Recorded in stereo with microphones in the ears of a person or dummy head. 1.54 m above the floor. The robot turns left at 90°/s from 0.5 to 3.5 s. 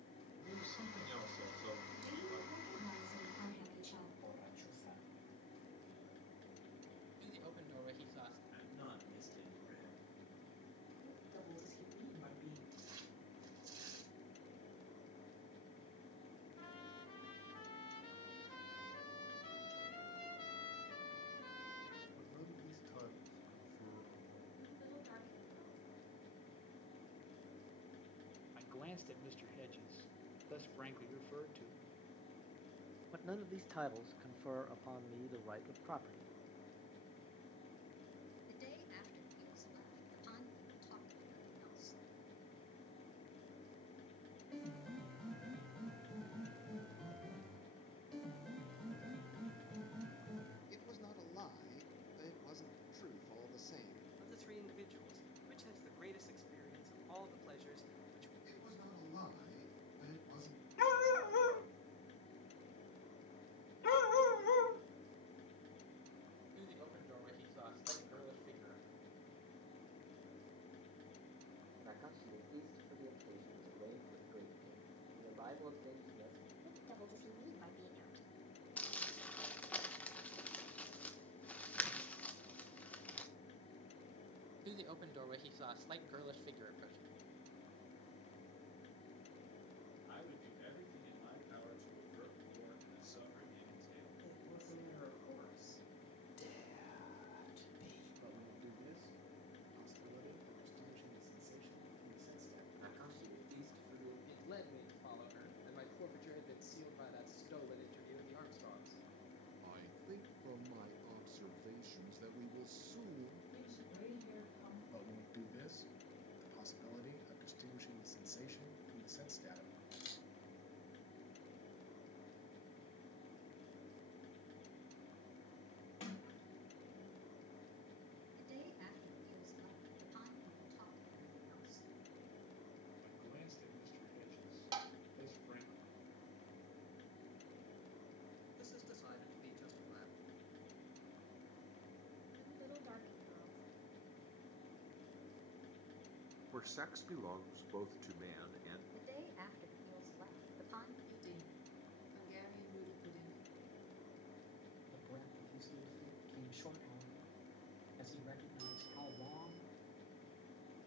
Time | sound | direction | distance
0.3 | a man speaking | 20° left | 4.5 m
1.9 | a woman speaking | 100° right | 6.5 m
4.2 | a man speaking | 60° left (ahead or behind) | 3 m
7.2 | a man speaking | 40° right (ahead or behind) | 2.5 m
8.5 | a man speaking | 85° left | 7 m
11.0 | a woman speaking | 70° left (ahead or behind) | 8 m
12.7 | tearing paper | 25° right (ahead or behind) | 6.5 m
16.6 | a trumpet | 30° left (ahead or behind) | 6 m
22.2 | a man speaking | 75° left (ahead or behind) | 1.6 m
24.6 | a woman speaking | 65° left (ahead or behind) | 6.5 m
28.6 | a man speaking | 5° left (ahead or behind) | 1.1 m
33.1 | a man speaking | centre (ahead or behind) | 0.6 m
38.5 | a woman speaking | 55° left (ahead or behind) | 1.8 m
44.5 | a piano | centre (ahead or behind) | 4 m
50.7 | a man speaking | 15° left (ahead or behind) | 0.9 m
54.2 | a man speaking | 5° left (ahead or behind) | 1.1 m
58.4 | a man speaking | 80° left | 10 m
60.8 | a dog barking | 60° left (ahead or behind) | 2 m
66.5 | a man speaking | 10° right (ahead or behind) | 5.5 m
67.9 | breaking glass | 80° left | 5.5 m
71.8 | a man speaking | 20° right (ahead or behind) | 1.7 m
76.6 | a woman speaking | 5° left (ahead or behind) | 5 m
78.8 | crumpling | 5° left (ahead or behind) | 1.0 m
84.7 | a man speaking | 35° right (ahead or behind) | 1.0 m
90.1 | a man speaking | 80° left | 8.5 m
94.2 | a woman speaking | 65° left (ahead or behind) | 2.5 m
96.4 | whispering | 60° left (ahead or behind) | 5.5 m
98.2 | a man speaking | 30° right (ahead or behind) | 1.0 m
102.8 | a man speaking | 85° right | 4 m
104.3 | a man speaking | 55° left (ahead or behind) | 1.0 m
109.6 | a man speaking | 50° right (ahead or behind) | 0.5 m
113.5 | a woman speaking | 55° left (ahead or behind) | 6.5 m
114.9 | a man speaking | 15° left (ahead or behind) | 1.9 m
119.9 | a camera shutter | 55° left (ahead or behind) | 3.5 m
126.0 | a sliding door | 45° left (ahead or behind) | 2.5 m
128.4 | a woman speaking | 85° right | 3.5 m
133.0 | a man speaking | 55° left (ahead or behind) | 7.5 m
134.7 | tapping | 30° right (ahead or behind) | 1.4 m
138.6 | a man speaking | 80° left | 3 m
142.4 | a woman speaking | 20° right (ahead or behind) | 1.2 m
146.5 | a man speaking | 10° right (ahead or behind) | 0.6 m
148.9 | a woman speaking | 5° right (ahead or behind) | 1.4 m
151.1 | a woman speaking | 65° left (ahead or behind) | 4 m
154.9 | a man speaking | 35° left (ahead or behind) | 2.5 m
158.6 | a bell | 40° right (ahead or behind) | 4 m